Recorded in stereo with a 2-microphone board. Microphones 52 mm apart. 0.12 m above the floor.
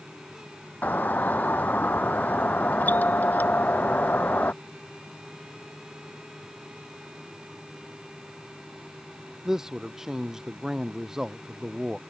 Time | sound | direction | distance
0.8 | a doorbell | 35° left (ahead or behind) | ?
9.4 | a man speaking | 5° right (ahead or behind) | ?